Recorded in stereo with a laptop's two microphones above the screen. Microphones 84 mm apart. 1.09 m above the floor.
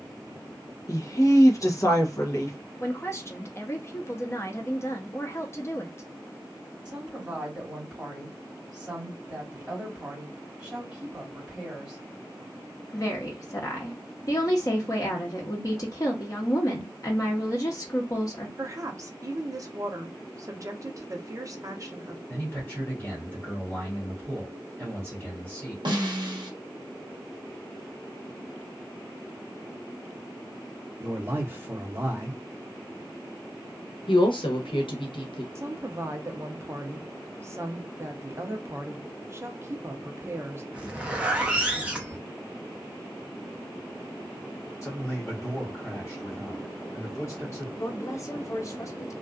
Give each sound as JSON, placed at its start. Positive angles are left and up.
{"t": 0.9, "sound": "a woman speaking", "side_deg": 40, "distance_m": 0.5}
{"t": 2.8, "sound": "a woman speaking", "side_deg": 35, "distance_m": 0.6}
{"t": 6.8, "sound": "a woman speaking", "side_deg": -15, "distance_m": 1.6}
{"t": 12.9, "sound": "a woman speaking", "side_deg": 40, "distance_m": 0.6}
{"t": 18.6, "sound": "a woman speaking", "side_deg": -40, "distance_m": 0.6}
{"t": 22.3, "sound": "a man speaking", "side_deg": 25, "distance_m": 1.2}
{"t": 25.9, "sound": "a snare drum", "side_deg": -65, "distance_m": 0.9}
{"t": 31.0, "sound": "a man speaking", "side_deg": -25, "distance_m": 0.8}
{"t": 34.1, "sound": "a woman speaking", "side_deg": 85, "distance_m": 0.7}
{"t": 35.5, "sound": "a woman speaking", "side_deg": -35, "distance_m": 0.5}
{"t": 40.7, "sound": "a zipper", "side_deg": -15, "distance_m": 0.6}
{"t": 44.8, "sound": "a man speaking", "side_deg": 40, "distance_m": 1.3}
{"t": 47.8, "sound": "a woman speaking", "side_deg": 40, "distance_m": 0.8}